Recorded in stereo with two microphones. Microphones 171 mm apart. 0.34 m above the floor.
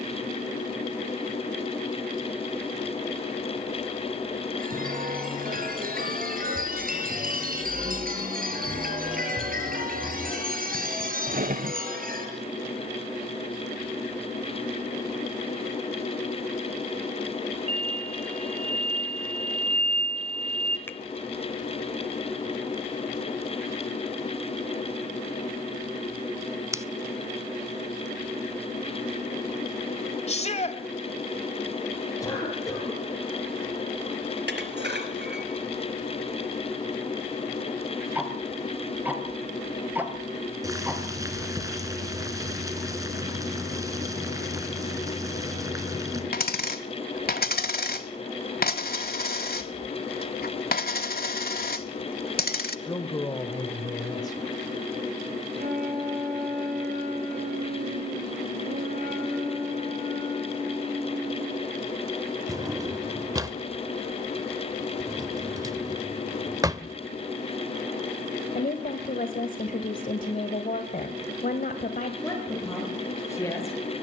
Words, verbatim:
Don't go all over the roads. A new factor was thus introduced into naval warfare, one that provides work for pilots. Yes.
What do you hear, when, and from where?
4.6 s a chime: 55° right (ahead or behind), 5 m
11.3 s a drawer: 55° right (ahead or behind), 0.5 m
17.7 s an explosion: 35° right (ahead or behind), 1.8 m
20.9 s a finger snap: 15° left (ahead or behind), 0.9 m
26.7 s scissors: 15° right (ahead or behind), 0.6 m
30.3 s a shout: 40° left (ahead or behind), 1.9 m
32.2 s a cough: 20° left (ahead or behind), 8.5 m
34.4 s dishes clattering: 80° right, 3.5 m
38.1 s ticking: 10° right (ahead or behind), 2 m
40.6 s boiling: 20° right (ahead or behind), 3.5 m
46.3 s a dropped coin: 65° left (ahead or behind), 1.2 m
52.9 s a man speaking: 25° left (ahead or behind), 1.4 m
55.6 s a flute: 55° right (ahead or behind), 4.5 m
62.5 s a drawer: 20° right (ahead or behind), 0.6 m
68.5 s a woman speaking: 55° left (ahead or behind), 1.5 m
72.2 s a woman speaking: 15° left (ahead or behind), 7.5 m